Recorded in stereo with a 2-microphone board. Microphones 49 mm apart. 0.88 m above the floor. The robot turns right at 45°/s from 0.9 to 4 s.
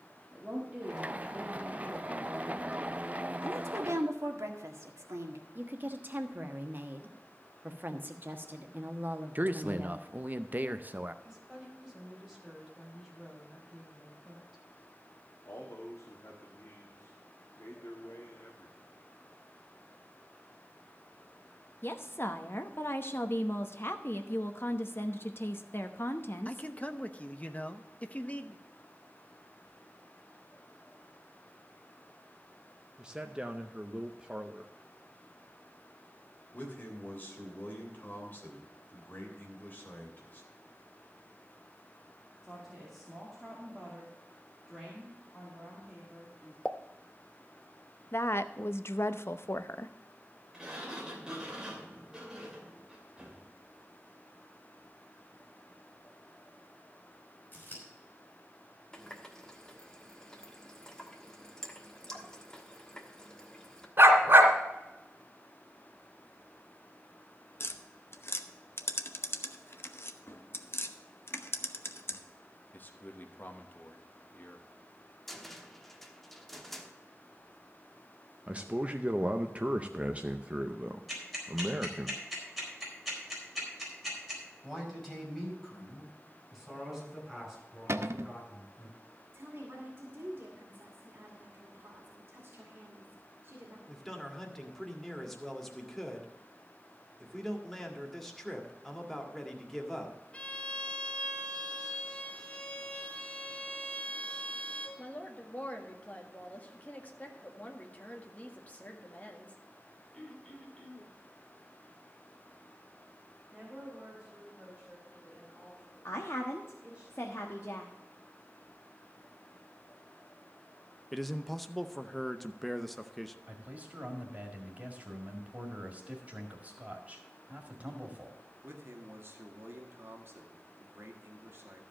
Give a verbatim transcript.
It won't do. Let's go down before breakfast, exclaimed. You could get a temporary maid, her friend suggested in a lull of Curiously enough, only a day or so after. His buddy was only discouraged by his row not being very quiet. All those who had the means made their way in everything. Yes, sire, but I shall be most happy if you will condescend to taste their contents. I can come with you, you know, if you need. He sat down in her little parlor. With him was Sir William Thomson, the great English scientist. Saute a small trout in butter, drain on brown paper. That was dreadful for her. Squiddly promontory here. I suppose you get a lot of tourists passing through, though. Americans. Why detain me, Colonel? The sorrows of the past were all forgotten. Tell me what I'm to do, dear Princess, he added after a pause and touched her hands. She did not. We've done our hunting pretty near as well as we could. If we don't land her this trip, I'm about ready to give up. My Lord de Warren, replied Wallace, you can expect but one return to these absurd demands. Never a word to reproach her for an altar. I haven't, said Happy Jack. It is impossible for her to bear the suffocation. I placed her on the bed in the guest room and poured her a stiff drink of scotch, half a tumbleful. With him was Sir William Thomson, the great English scientist.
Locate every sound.
0.3 s a woman speaking: 15° right, 1.7 m; by 2.8 s 70° left, 1.7 m
3.4 s a woman speaking: 65° right (ahead or behind), 1.7 m; by 5.4 s 75° right (ahead or behind), 1.7 m
5.5 s a woman speaking: 40° right (ahead or behind), 1.2 m
9.3 s a man speaking: 40° right (ahead or behind), 0.5 m
11.2 s a woman speaking: 5° right (ahead or behind), 4 m
15.4 s a man speaking: 55° left (ahead or behind), 1.6 m
21.8 s a woman speaking: 50° left (ahead or behind), 1.0 m
26.4 s a man speaking: 25° left (ahead or behind), 0.8 m
33.0 s a man speaking: 20° right (ahead or behind), 0.6 m
36.5 s a man speaking: 35° left (ahead or behind), 3 m
42.4 s a woman speaking: centre (ahead or behind), 2.5 m
46.6 s a pop: 25° left (ahead or behind), 0.5 m
48.1 s a woman speaking: 55° left (ahead or behind), 0.6 m
50.5 s a sliding door: 15° right (ahead or behind), 2.5 m
57.5 s scissors: 35° left (ahead or behind), 5 m
58.9 s a running tap: 15° left (ahead or behind), 1.4 m
64.0 s a dog barking: 45° right (ahead or behind), 2 m
67.6 s tapping: 55° left (ahead or behind), 0.8 m
72.7 s a man speaking: 40° left (ahead or behind), 1.1 m
75.3 s a cupboard door: 5° left (ahead or behind), 1.1 m
78.5 s a man speaking: 30° right (ahead or behind), 0.6 m
81.1 s ticking: centre (ahead or behind), 4 m
84.6 s a man speaking: 5° left (ahead or behind), 4.5 m
86.5 s a man speaking: centre (ahead or behind), 7 m
87.9 s a cupboard door: 65° right (ahead or behind), 0.5 m
89.3 s a woman speaking: 45° right (ahead or behind), 2.5 m
93.9 s a man speaking: 5° left (ahead or behind), 1.8 m
100.3 s a violin: 25° left (ahead or behind), 1.8 m
105.0 s a woman speaking: 30° left (ahead or behind), 1.7 m
110.1 s throat clearing: 15° left (ahead or behind), 1.9 m
113.5 s a woman speaking: 20° right (ahead or behind), 3.5 m
116.0 s a woman speaking: 55° left (ahead or behind), 1.1 m
121.1 s a man speaking: centre (ahead or behind), 0.7 m
123.5 s a man speaking: 30° right (ahead or behind), 1.9 m
128.6 s a man speaking: 55° right (ahead or behind), 1.9 m